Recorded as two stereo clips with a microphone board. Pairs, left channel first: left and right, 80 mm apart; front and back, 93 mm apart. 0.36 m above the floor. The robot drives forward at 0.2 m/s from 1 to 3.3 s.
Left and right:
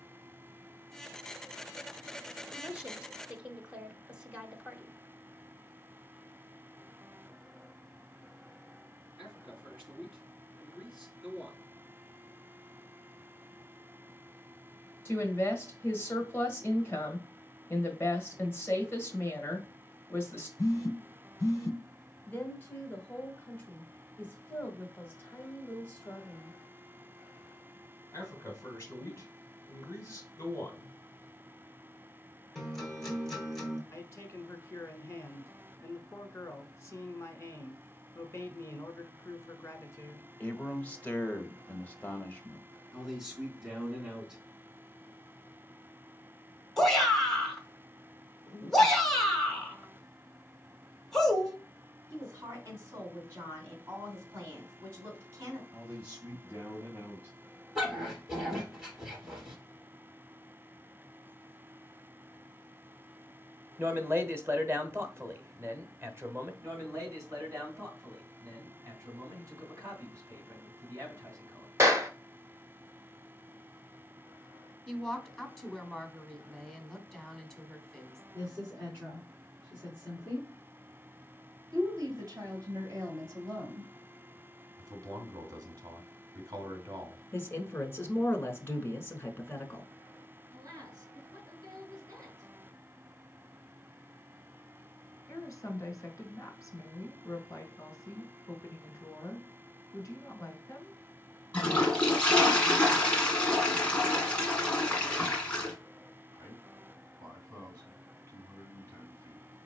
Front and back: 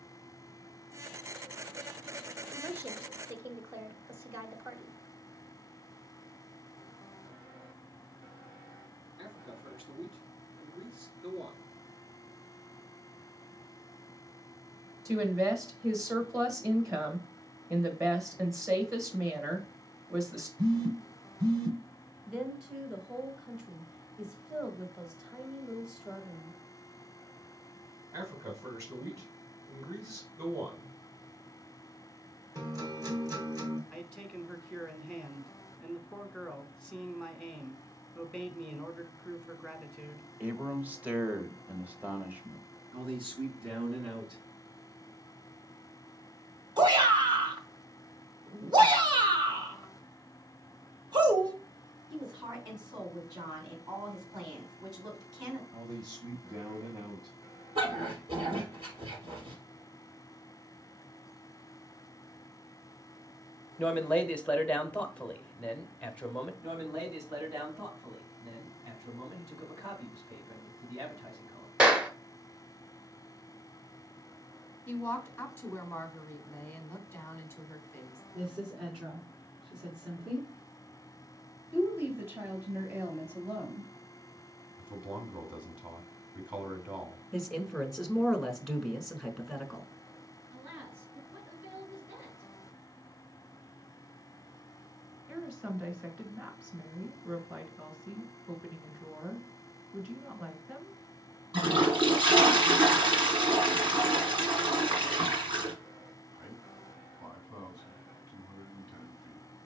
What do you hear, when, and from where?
2.5 s a woman speaking: 140° right, 0.9 m; by 5.0 s 150° right, 0.9 m
9.2 s a man speaking: 165° right, 3 m
15.1 s a woman speaking: 140° left, 1.5 m
20.6 s a phone buzzing: 140° left, 1.0 m
22.3 s a woman speaking: 110° left, 0.9 m
28.1 s a man speaking: 140° left, 2 m
32.5 s a guitar: 170° left, 1.4 m
33.9 s a man speaking: 100° left, 1.1 m
40.4 s a man speaking: 130° left, 0.9 m
42.9 s a man speaking: 170° right, 3.5 m
46.8 s a shout: 170° left, 1.6 m
52.1 s a woman speaking: 145° right, 3 m
55.7 s a man speaking: 150° right, 1.5 m
57.8 s a dog barking: 170° right, 3 m
63.8 s a man speaking: 65° right, 1.0 m
66.6 s a man speaking: 130° right, 2.5 m
71.8 s a clap: 105° right, 1.0 m
74.9 s a woman speaking: 5° left, 0.9 m
78.3 s a woman speaking: 150° right, 2.5 m
81.7 s a woman speaking: 120° right, 3 m
84.8 s a man speaking: 115° right, 1.8 m
87.3 s a man speaking: 95° left, 1.1 m
90.5 s a woman speaking: 125° right, 3 m
95.3 s a woman speaking: 120° left, 1.7 m
101.5 s a toilet flushing: 165° left, 1.3 m
106.3 s a man speaking: 135° right, 3 m